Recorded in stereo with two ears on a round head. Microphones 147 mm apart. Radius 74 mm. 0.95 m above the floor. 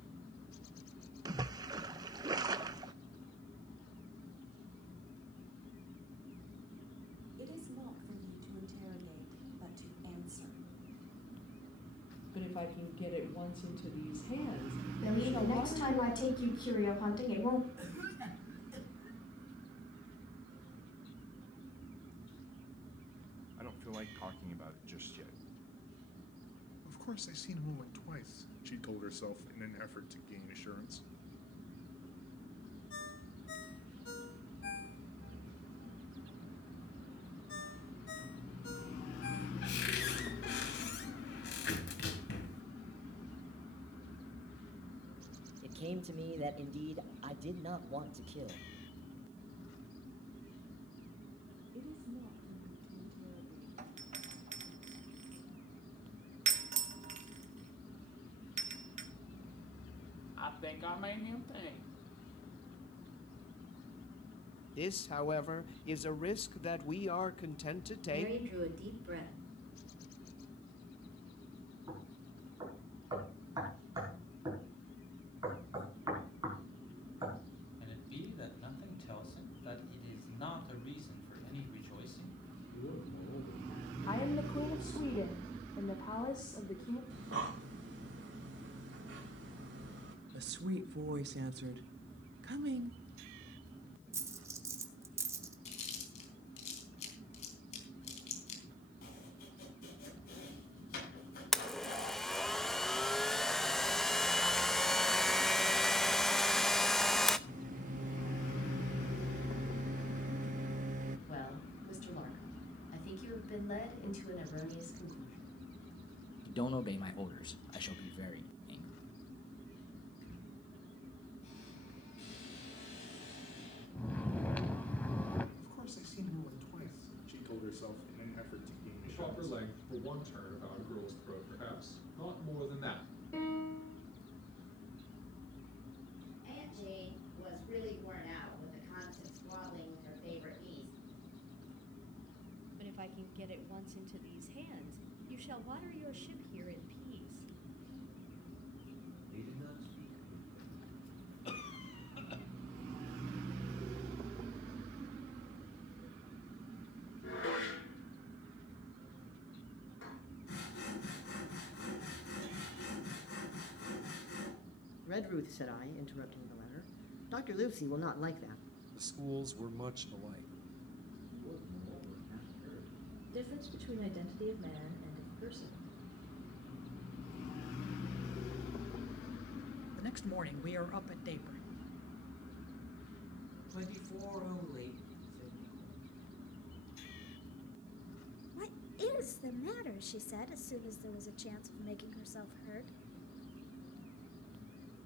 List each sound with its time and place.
1.2 s a splash: 25° right (ahead or behind), 0.6 m
7.4 s a woman speaking: 20° right (ahead or behind), 5.5 m
12.3 s a woman speaking: 30° left (ahead or behind), 1.6 m
15.0 s a woman speaking: 30° left (ahead or behind), 7 m
17.8 s a cough: 15° right (ahead or behind), 6 m
23.6 s a man speaking: 15° right (ahead or behind), 1.3 m
26.9 s a man speaking: 65° left (ahead or behind), 1.1 m
32.9 s a ringtone: 75° left (ahead or behind), 1.9 m
39.6 s a cupboard door: 70° left (ahead or behind), 2 m
45.6 s a man speaking: 40° right (ahead or behind), 1.4 m
51.7 s a woman speaking: 35° right (ahead or behind), 1.9 m
53.8 s a doorbell: 45° right (ahead or behind), 1.1 m
60.4 s a woman speaking: 25° left (ahead or behind), 2 m
64.8 s a man speaking: 35° left (ahead or behind), 0.6 m
68.1 s a woman speaking: 80° right, 4.5 m
71.9 s knocking: 25° right (ahead or behind), 6 m
77.8 s a man speaking: 35° left (ahead or behind), 5 m
82.7 s a man speaking: 70° left (ahead or behind), 3.5 m
84.1 s a woman speaking: 25° left (ahead or behind), 1.9 m
87.1 s breathing: 85° right, 3.5 m
90.3 s a woman speaking: 70° right (ahead or behind), 1.2 m
94.1 s a dropped coin: 20° right (ahead or behind), 1.2 m
95.7 s chewing: 45° left (ahead or behind), 3.5 m
99.0 s chopping: 65° left (ahead or behind), 9.5 m
101.5 s a blender: centre (ahead or behind), 0.7 m
107.5 s a microwave: 50° right (ahead or behind), 0.7 m
111.3 s a woman speaking: 50° left (ahead or behind), 5.5 m
116.5 s a man speaking: 30° left (ahead or behind), 1.1 m
120.2 s a squeak: 40° left (ahead or behind), 8.5 m
124.0 s snoring: 10° left (ahead or behind), 1.3 m
125.6 s a man speaking: 45° left (ahead or behind), 3.5 m
129.0 s a man speaking: 25° left (ahead or behind), 10 m
133.3 s a piano: 15° left (ahead or behind), 5 m
136.4 s a woman speaking: 45° left (ahead or behind), 7.5 m
142.8 s a woman speaking: 50° right (ahead or behind), 1.6 m
149.3 s a man speaking: 70° right (ahead or behind), 5.5 m
151.4 s a cough: 40° left (ahead or behind), 2.5 m
157.2 s dishes clattering: 85° left, 7.5 m
160.5 s sawing: 70° left (ahead or behind), 7.5 m
165.1 s a man speaking: 75° left (ahead or behind), 1.2 m
168.9 s a man speaking: 25° right (ahead or behind), 0.8 m
171.3 s a man speaking: 35° right (ahead or behind), 7.5 m
173.3 s a woman speaking: 65° right (ahead or behind), 2.5 m
180.0 s a man speaking: 70° left (ahead or behind), 1.0 m
183.7 s a woman speaking: 20° left (ahead or behind), 7.5 m
188.6 s a woman speaking: 60° left (ahead or behind), 1.0 m